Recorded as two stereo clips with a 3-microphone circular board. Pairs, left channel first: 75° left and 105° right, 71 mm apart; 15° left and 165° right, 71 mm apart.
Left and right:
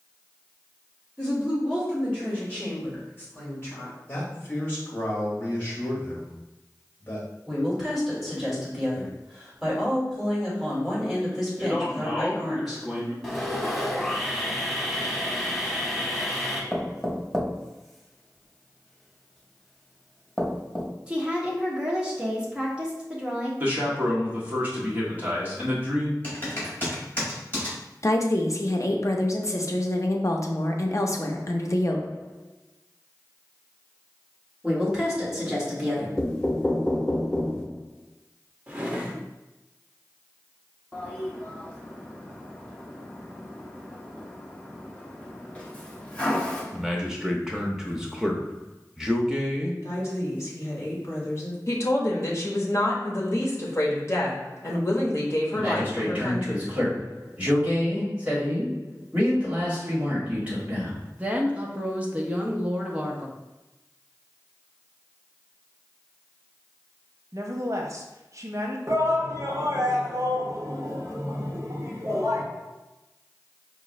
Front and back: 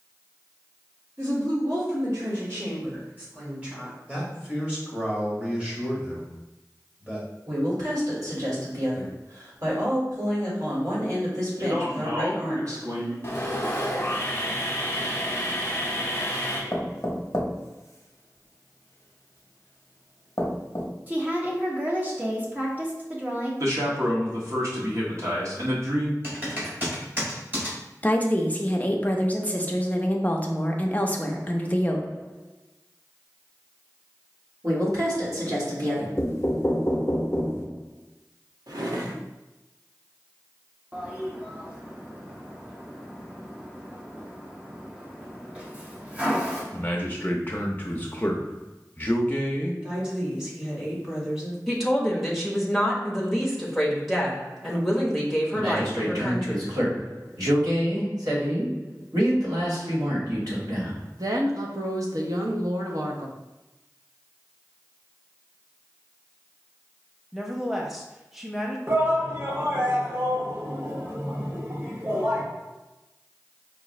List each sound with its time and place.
1.2 s a woman speaking: 165° left, 1.8 m; by 4.0 s 125° left, 2.5 m
4.1 s a man speaking: 125° left, 1.6 m
7.5 s a woman speaking: 170° left, 2.0 m
11.6 s a man speaking: 170° left, 1.5 m
13.2 s sawing: 15° right, 0.8 m
16.7 s knocking: 10° right, 0.7 m
21.1 s a woman speaking: 160° right, 0.9 m
23.6 s a man speaking: 160° right, 1.3 m
26.2 s typing on a keyboard: 135° left, 2.0 m
28.0 s a woman speaking: 75° left, 0.6 m
34.6 s a woman speaking: 175° left, 1.7 m
36.2 s knocking: 5° left, 0.7 m
38.7 s a drawer: 175° right, 0.7 m
40.9 s a toilet flushing: 135° left, 0.9 m
46.7 s a man speaking: 30° right, 0.5 m
49.8 s a woman speaking: 120° left, 1.8 m
51.7 s a woman speaking: 105° left, 1.0 m
55.5 s a man speaking: 175° right, 1.6 m
61.2 s a woman speaking: 170° right, 0.6 m
67.3 s a woman speaking: 80° right, 0.7 m
68.9 s a shout: 120° right, 0.9 m